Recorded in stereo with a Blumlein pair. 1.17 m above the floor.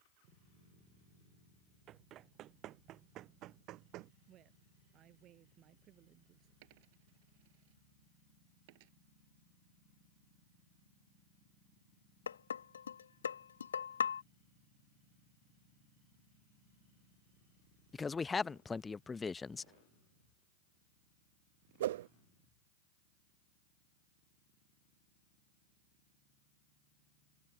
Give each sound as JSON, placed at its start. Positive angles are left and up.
{"t": 1.9, "sound": "running footsteps", "azimuth_deg": -30}
{"t": 4.3, "sound": "a woman speaking", "azimuth_deg": -35}
{"t": 6.6, "sound": "a dropped coin", "azimuth_deg": -50}
{"t": 12.3, "sound": "dishes clattering", "azimuth_deg": 70}
{"t": 17.9, "sound": "a man speaking", "azimuth_deg": 15}
{"t": 21.8, "sound": "a whoosh", "azimuth_deg": -55}